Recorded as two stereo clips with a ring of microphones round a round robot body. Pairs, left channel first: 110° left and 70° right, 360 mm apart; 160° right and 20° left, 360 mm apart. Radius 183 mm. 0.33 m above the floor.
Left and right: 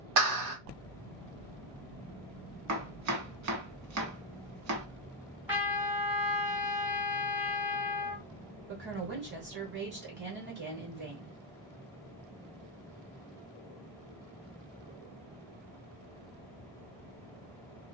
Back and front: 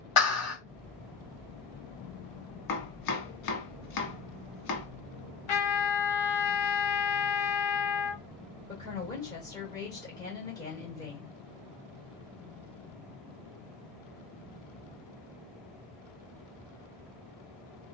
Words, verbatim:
But Colonel Winchester raged again and again in vain.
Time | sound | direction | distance
0.2 | a clap | 100° right | 1.5 m
2.7 | chopping | 120° right | 0.9 m
5.5 | a trumpet | 155° right | 1.3 m
8.7 | a woman speaking | 85° right | 1.4 m